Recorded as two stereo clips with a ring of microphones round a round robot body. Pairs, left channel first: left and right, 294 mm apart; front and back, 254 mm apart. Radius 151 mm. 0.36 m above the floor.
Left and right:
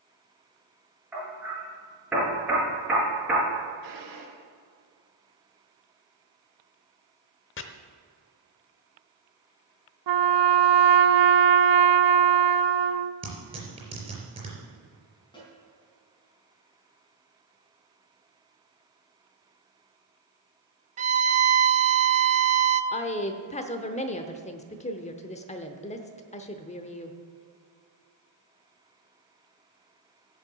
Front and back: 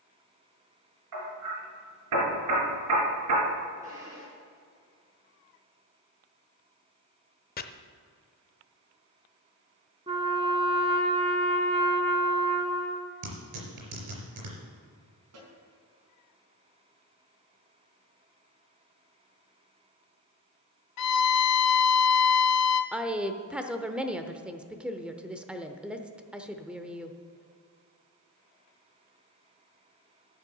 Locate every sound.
1.1 s hammering: 175° right, 4 m
3.8 s a drawer: 100° right, 3.5 m
7.6 s chopping: 50° left, 0.9 m
10.1 s a trumpet: 105° right, 0.6 m
13.2 s tearing paper: 165° right, 4 m
15.3 s a snare drum: 165° left, 4.5 m
21.0 s a violin: 25° right, 0.6 m
22.9 s a woman speaking: 100° left, 0.8 m